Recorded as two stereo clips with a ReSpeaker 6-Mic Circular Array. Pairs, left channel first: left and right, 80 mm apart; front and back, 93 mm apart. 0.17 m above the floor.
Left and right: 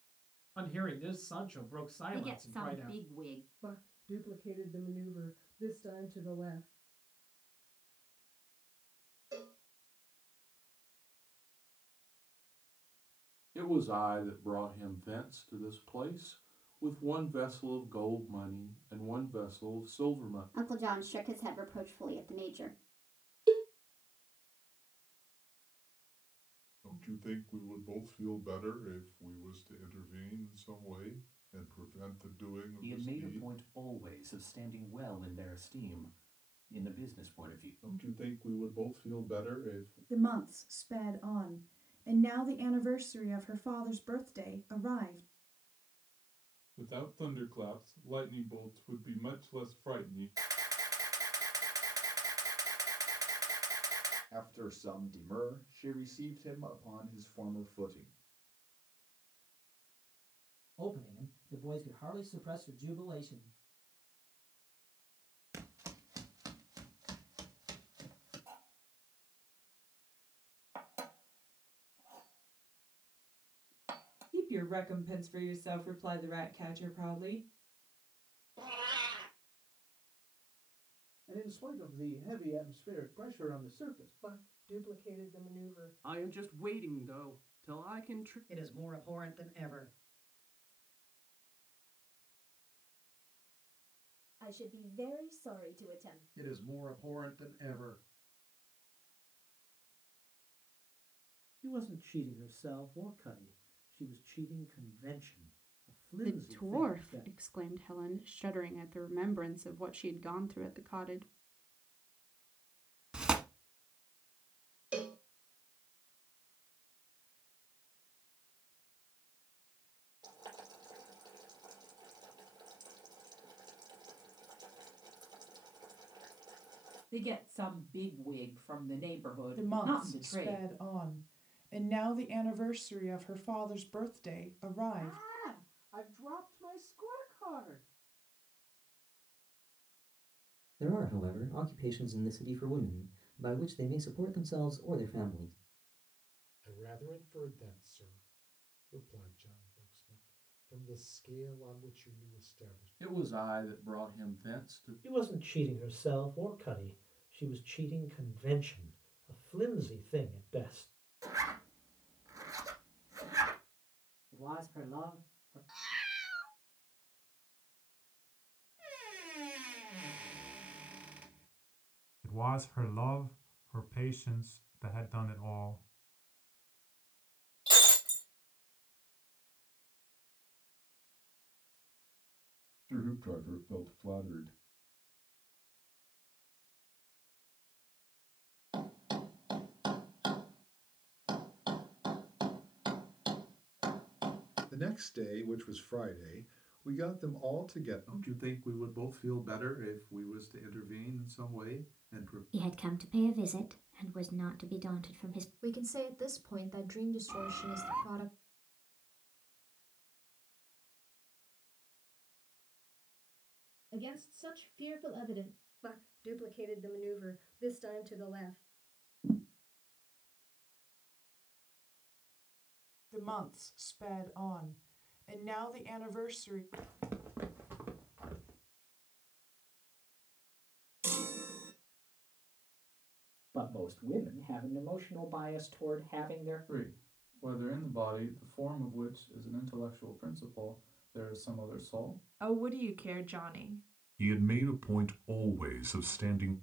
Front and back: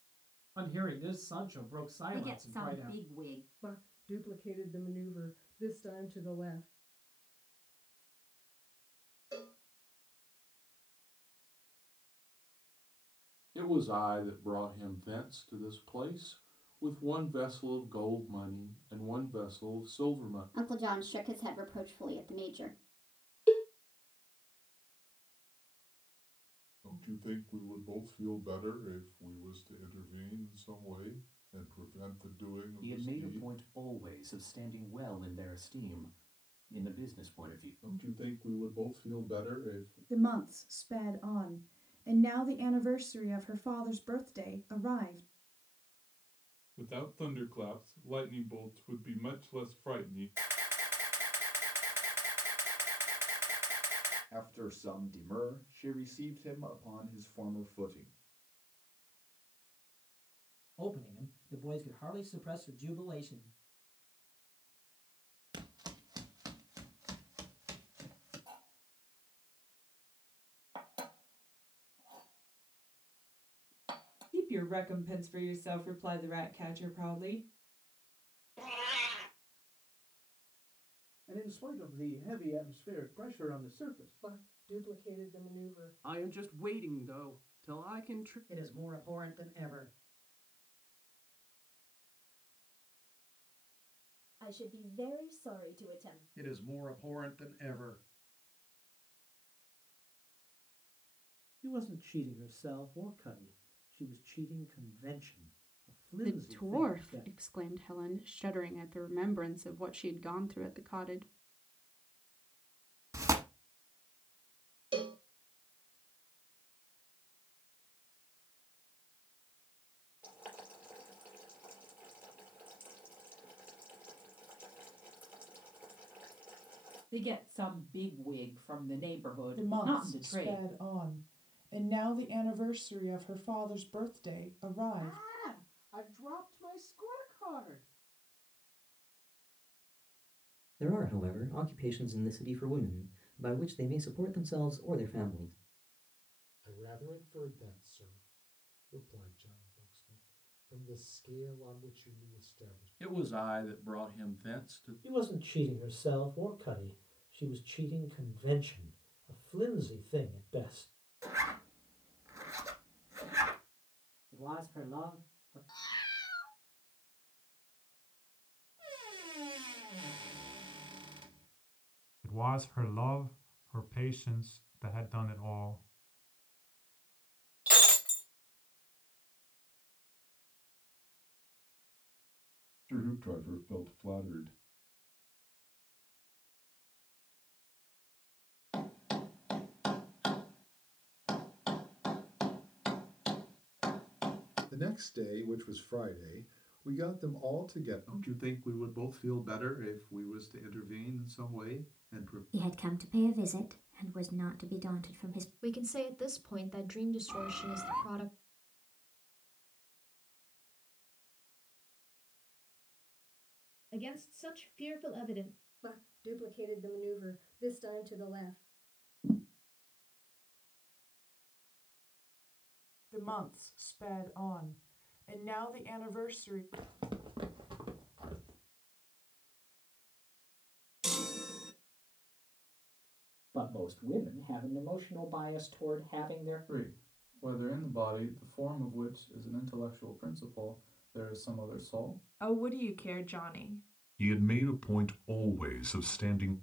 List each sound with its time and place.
0.6 s a man speaking: 165° left, 1.8 m
2.1 s a woman speaking: 155° right, 1.2 m
3.6 s a woman speaking: 90° right, 1.7 m
9.3 s a cowbell: 130° right, 4 m
13.6 s a man speaking: 150° right, 4.5 m
20.5 s a woman speaking: 145° right, 4.5 m
23.5 s a cowbell: 75° right, 0.7 m
26.8 s a man speaking: 175° right, 3.5 m
32.8 s a man speaking: 140° right, 4.5 m
37.8 s a man speaking: 160° right, 3.5 m
40.1 s a woman speaking: 135° right, 2.5 m
46.8 s a man speaking: 105° right, 4 m
50.4 s a camera shutter: 120° right, 2.5 m
54.3 s a man speaking: 125° right, 3.5 m
60.8 s a man speaking: 95° right, 3.5 m
65.5 s footsteps: 140° right, 1.1 m; by 68.4 s 120° right, 3 m
68.5 s cutlery clinking: 145° right, 2.5 m
74.3 s a woman speaking: 125° right, 4 m
78.6 s a cat meowing: 90° right, 1.8 m
81.3 s a man speaking: 120° right, 3.5 m
84.2 s a woman speaking: 160° right, 4 m
86.0 s a woman speaking: 130° right, 1.5 m
88.5 s a man speaking: straight behind, 2 m
94.4 s a woman speaking: 140° right, 4 m
96.4 s a man speaking: 90° right, 3 m
101.6 s a man speaking: 135° right, 1.7 m
106.2 s a woman speaking: 125° right, 1.0 m
113.1 s tearing paper: 165° right, 1.3 m
114.9 s a cowbell: 165° right, 1.2 m
120.2 s boiling: 105° right, 4.5 m
127.1 s a woman speaking: 135° right, 3.5 m
129.6 s a woman speaking: 175° left, 3 m
135.0 s a woman speaking: 145° right, 4.5 m
140.8 s a man speaking: 105° right, 3 m
146.6 s a man speaking: 170° right, 4 m
153.0 s a man speaking: 85° right, 2 m
155.0 s a man speaking: 165° right, 4 m
161.2 s a zipper: 125° right, 1.7 m
164.3 s a man speaking: 130° right, 4 m
165.7 s a cat meowing: 5° right, 0.7 m
168.8 s a squeak: 160° right, 1.4 m
172.2 s a man speaking: 60° left, 1.2 m
177.7 s breaking glass: 100° right, 3.5 m
182.9 s a man speaking: 100° right, 4 m
188.7 s a thud: 85° right, 1.9 m
194.7 s a man speaking: 170° right, 1.9 m
198.1 s a man speaking: 110° right, 1.6 m
202.5 s a woman speaking: 150° right, 1.2 m
205.6 s a woman speaking: 100° right, 1.8 m
207.3 s a bird: 130° right, 1.2 m
213.9 s a woman speaking: 85° right, 4 m
215.8 s a woman speaking: 170° right, 2 m
219.2 s a thud: 140° right, 2 m
223.1 s a woman speaking: 10° left, 1.3 m
226.7 s footsteps: 150° right, 1.0 m
231.0 s a chime: 100° right, 0.6 m
233.5 s a man speaking: 145° right, 4 m
236.7 s a man speaking: 130° right, 5 m
242.4 s a woman speaking: 50° right, 1.2 m
244.2 s a man speaking: 65° right, 1.2 m